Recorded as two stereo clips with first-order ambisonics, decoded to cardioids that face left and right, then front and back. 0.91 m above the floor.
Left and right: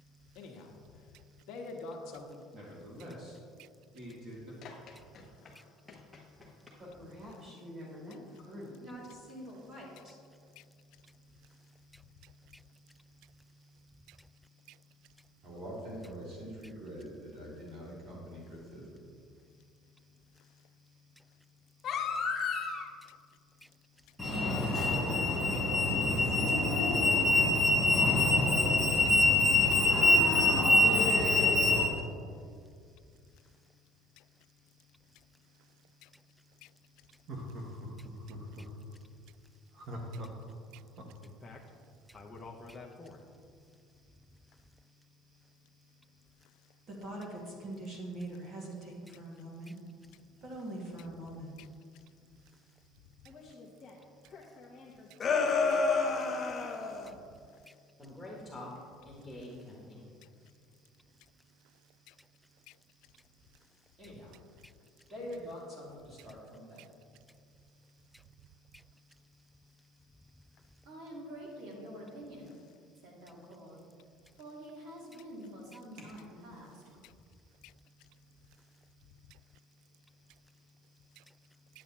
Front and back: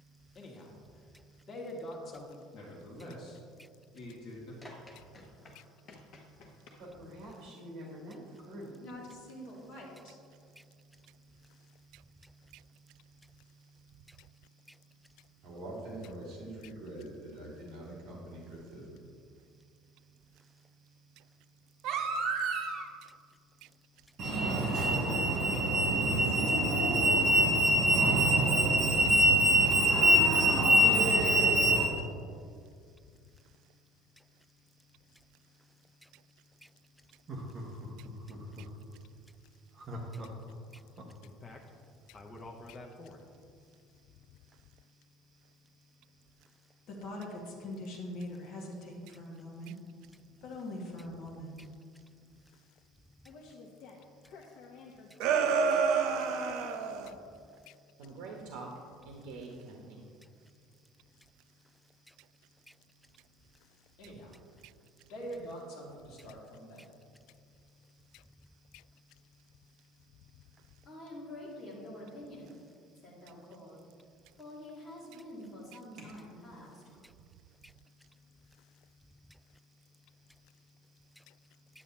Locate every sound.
0.3 s a man speaking: 60° left, 1.1 m
2.5 s a man speaking: 45° right, 1.6 m
4.6 s running footsteps: 80° left, 1.0 m; by 6.7 s 10° right, 1.3 m
6.8 s a woman speaking: 140° right, 3 m
8.8 s a woman speaking: 30° right, 2.5 m
15.4 s a man speaking: 130° right, 2.5 m
21.8 s a baby crying: 145° left, 0.8 m
24.2 s a fire alarm: 175° right, 2 m
37.3 s laughter: 125° right, 1.1 m
41.2 s a man speaking: 25° left, 0.6 m
46.9 s a woman speaking: 40° right, 1.5 m
53.2 s a woman speaking: 20° left, 0.8 m
55.2 s a shout: 160° left, 0.8 m
58.0 s a woman speaking: 175° left, 0.9 m
64.0 s a man speaking: 30° right, 2 m
70.8 s a woman speaking: 70° right, 2 m
76.0 s tapping: 115° right, 1.6 m